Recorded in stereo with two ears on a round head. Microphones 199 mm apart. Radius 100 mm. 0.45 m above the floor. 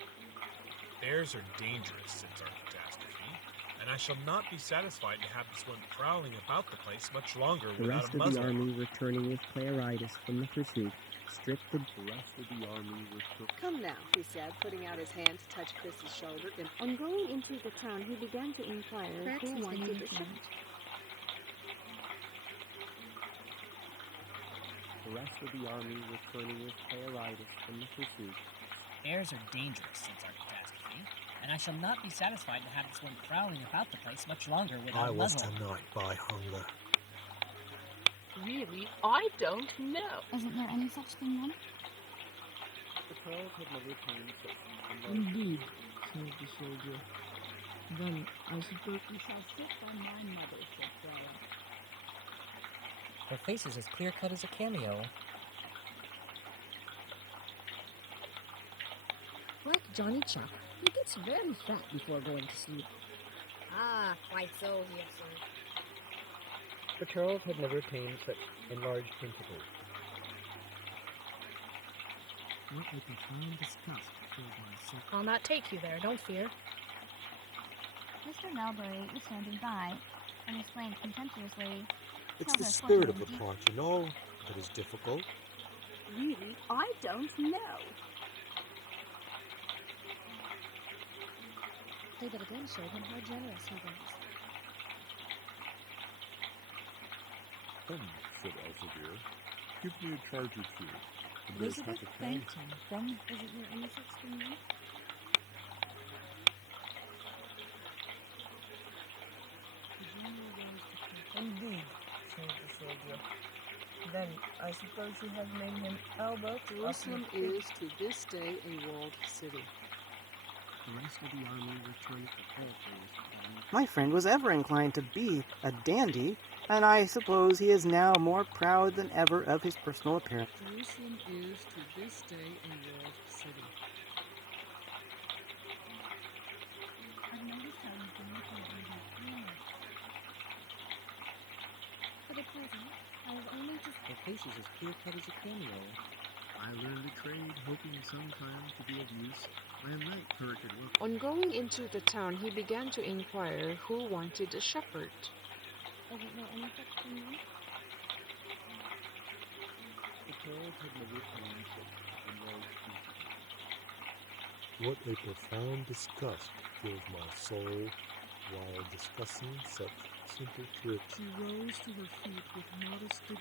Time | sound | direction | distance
1.0 | a man speaking | 60° right (ahead or behind) | ?
7.8 | a man speaking | 15° left (ahead or behind) | ?
12.0 | a man speaking | 10° left (ahead or behind) | ?
13.6 | a woman speaking | 5° right (ahead or behind) | ?
16.8 | a woman speaking | 10° right (ahead or behind) | ?
19.2 | a woman speaking | 40° right (ahead or behind) | ?
25.0 | a man speaking | 10° right (ahead or behind) | ?
29.0 | a man speaking | 35° left (ahead or behind) | ?
34.9 | a man speaking | 15° left (ahead or behind) | ?
38.4 | a woman speaking | 5° left (ahead or behind) | ?
40.3 | a woman speaking | 20° left (ahead or behind) | ?
43.1 | a man speaking | 10° right (ahead or behind) | ?
45.1 | a woman speaking | 25° left (ahead or behind) | ?
49.1 | a woman speaking | 65° left (ahead or behind) | ?
53.3 | a man speaking | 30° right (ahead or behind) | ?
59.6 | a man speaking | 40° left (ahead or behind) | ?
63.7 | a woman speaking | 50° left (ahead or behind) | ?
67.0 | a man speaking | 5° right (ahead or behind) | ?
72.7 | a man speaking | 55° left (ahead or behind) | ?
75.1 | a woman speaking | 40° right (ahead or behind) | ?
78.2 | a woman speaking | 5° right (ahead or behind) | ?
82.4 | a man speaking | 30° left (ahead or behind) | ?
86.1 | a woman speaking | 10° left (ahead or behind) | ?
92.2 | a woman speaking | 15° right (ahead or behind) | ?
97.9 | a man speaking | 10° right (ahead or behind) | ?
101.5 | a woman speaking | centre (ahead or behind) | ?
103.3 | a woman speaking | 15° right (ahead or behind) | ?
110.0 | a woman speaking | 85° left | ?
111.3 | a woman speaking | 15° right (ahead or behind) | ?
116.7 | a woman speaking | 15° left (ahead or behind) | ?
120.9 | a man speaking | 50° right (ahead or behind) | ?
122.4 | a man speaking | 65° left (ahead or behind) | ?
123.7 | a man speaking | 15° right (ahead or behind) | ?
130.6 | a woman speaking | 50° right (ahead or behind) | ?
137.3 | a woman speaking | 45° left (ahead or behind) | ?
142.3 | a woman speaking | 50° left (ahead or behind) | ?
144.1 | a man speaking | 45° left (ahead or behind) | ?
146.6 | a man speaking | 80° left | ?
151.0 | a woman speaking | 5° left (ahead or behind) | ?
156.1 | a woman speaking | 5° left (ahead or behind) | ?
160.3 | a man speaking | 40° right (ahead or behind) | ?
164.8 | a man speaking | 30° right (ahead or behind) | ?
171.1 | a woman speaking | 45° left (ahead or behind) | ?